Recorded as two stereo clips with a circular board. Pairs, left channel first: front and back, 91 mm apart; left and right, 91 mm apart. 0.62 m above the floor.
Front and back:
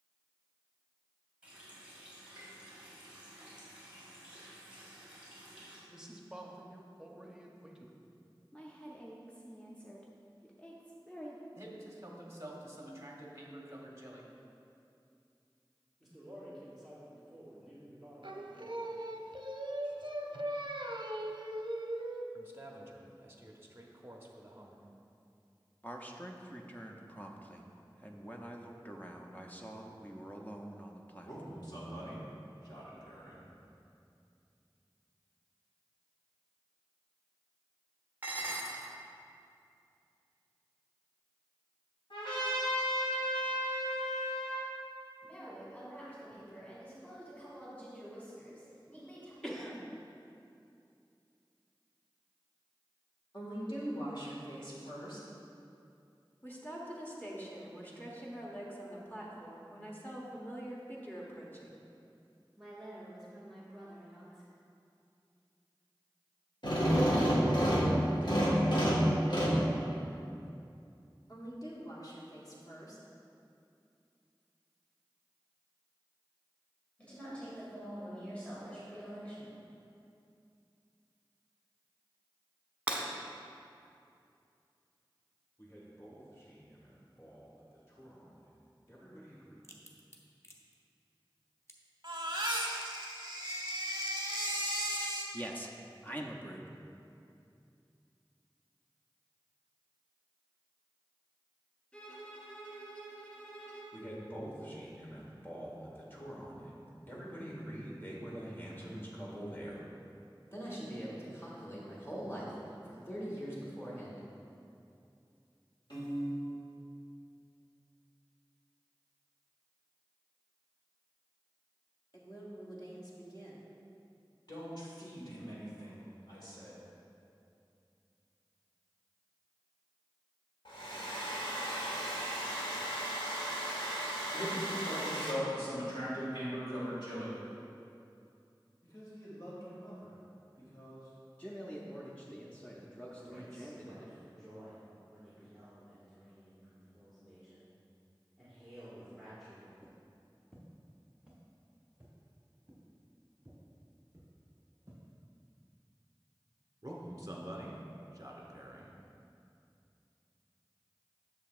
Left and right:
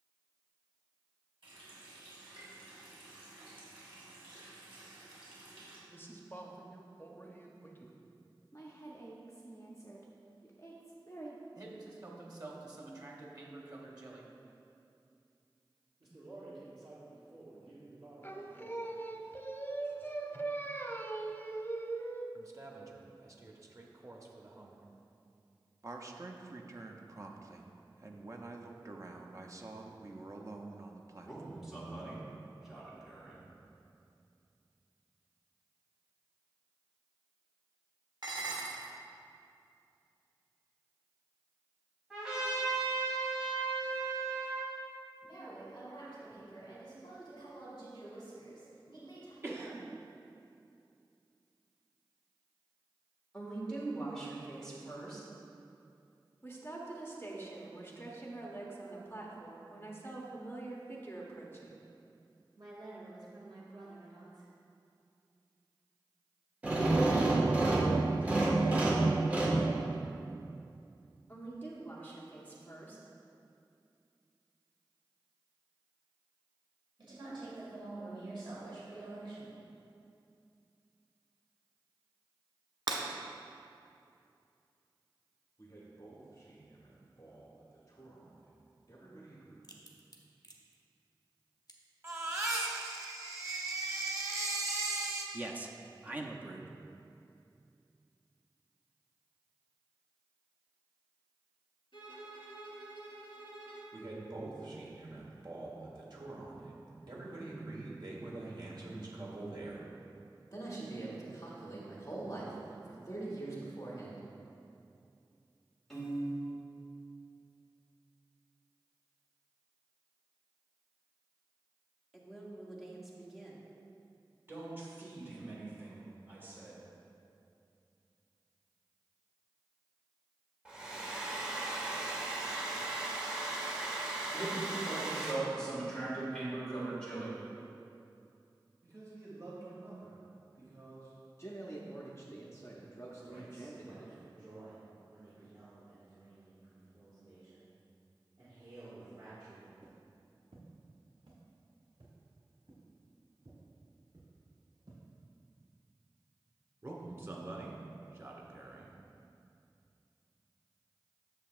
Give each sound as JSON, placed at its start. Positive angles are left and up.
{"t": 1.4, "sound": "a running tap", "azimuth_deg": -105, "distance_m": 2.5}
{"t": 5.9, "sound": "a man speaking", "azimuth_deg": 110, "distance_m": 0.8}
{"t": 8.5, "sound": "a woman speaking", "azimuth_deg": 70, "distance_m": 0.7}
{"t": 11.6, "sound": "a man speaking", "azimuth_deg": -130, "distance_m": 1.4}
{"t": 16.0, "sound": "a man speaking", "azimuth_deg": -90, "distance_m": 1.6}
{"t": 18.2, "sound": "singing", "azimuth_deg": 155, "distance_m": 0.5}
{"t": 22.3, "sound": "a man speaking", "azimuth_deg": -130, "distance_m": 0.9}
{"t": 25.8, "sound": "a man speaking", "azimuth_deg": -65, "distance_m": 0.7}
{"t": 31.2, "sound": "a man speaking", "azimuth_deg": -5, "distance_m": 1.9}
{"t": 38.2, "sound": "dishes clattering", "azimuth_deg": -115, "distance_m": 1.1}
{"t": 42.1, "sound": "a trumpet", "azimuth_deg": -10, "distance_m": 3.0}
{"t": 45.2, "sound": "a woman speaking", "azimuth_deg": 70, "distance_m": 1.8}
{"t": 49.4, "sound": "a cough", "azimuth_deg": -80, "distance_m": 1.1}
{"t": 53.3, "sound": "a woman speaking", "azimuth_deg": 10, "distance_m": 2.0}
{"t": 56.4, "sound": "a woman speaking", "azimuth_deg": 55, "distance_m": 1.1}
{"t": 62.6, "sound": "a woman speaking", "azimuth_deg": -90, "distance_m": 1.2}
{"t": 66.6, "sound": "a drill", "azimuth_deg": -20, "distance_m": 1.4}
{"t": 71.3, "sound": "a woman speaking", "azimuth_deg": 25, "distance_m": 1.6}
{"t": 77.0, "sound": "a woman speaking", "azimuth_deg": -75, "distance_m": 2.5}
{"t": 82.9, "sound": "breaking glass", "azimuth_deg": -105, "distance_m": 1.1}
{"t": 85.6, "sound": "a man speaking", "azimuth_deg": 50, "distance_m": 1.8}
{"t": 89.6, "sound": "a crack", "azimuth_deg": 55, "distance_m": 0.9}
{"t": 92.0, "sound": "a baby crying", "azimuth_deg": -145, "distance_m": 0.9}
{"t": 95.3, "sound": "a man speaking", "azimuth_deg": -45, "distance_m": 0.6}
{"t": 101.9, "sound": "a violin", "azimuth_deg": 70, "distance_m": 2.5}
{"t": 103.9, "sound": "a man speaking", "azimuth_deg": -65, "distance_m": 1.8}
{"t": 110.5, "sound": "a man speaking", "azimuth_deg": 50, "distance_m": 1.9}
{"t": 115.9, "sound": "a piano", "azimuth_deg": 0, "distance_m": 2.5}
{"t": 122.1, "sound": "a woman speaking", "azimuth_deg": 0, "distance_m": 1.3}
{"t": 124.5, "sound": "a man speaking", "azimuth_deg": -30, "distance_m": 2.5}
{"t": 130.7, "sound": "a hair dryer", "azimuth_deg": -10, "distance_m": 1.3}
{"t": 134.3, "sound": "a man speaking", "azimuth_deg": 10, "distance_m": 2.5}
{"t": 138.8, "sound": "a man speaking", "azimuth_deg": -40, "distance_m": 2.5}
{"t": 141.4, "sound": "a man speaking", "azimuth_deg": 60, "distance_m": 0.7}
{"t": 143.1, "sound": "a man speaking", "azimuth_deg": -90, "distance_m": 2.0}
{"t": 149.8, "sound": "footsteps", "azimuth_deg": -70, "distance_m": 2.0}
{"t": 156.8, "sound": "a man speaking", "azimuth_deg": -140, "distance_m": 1.4}